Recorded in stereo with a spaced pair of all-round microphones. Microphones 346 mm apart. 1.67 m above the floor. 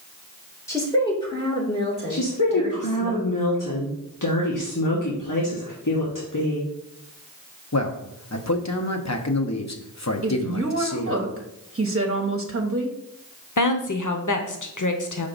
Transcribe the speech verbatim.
She's pretty proud of Milton. She's pretty dirty proud smoke. of Milton. Dirty, smoky places I feel it to be. Well, I put down my pack in the leaves, for I if didn't like to see her. Look, he said almost humbly. Fancy how vexed Drakestail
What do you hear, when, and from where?
0.7 s a woman speaking: 10° left (ahead or behind), 1.5 m; by 3.1 s 20° left (ahead or behind), 3 m
2.1 s a woman speaking: 60° left (ahead or behind), 1.4 m
7.7 s a man speaking: 50° left (ahead or behind), 0.8 m
10.2 s a woman speaking: 40° right (ahead or behind), 0.9 m
13.6 s a woman speaking: 60° left (ahead or behind), 0.8 m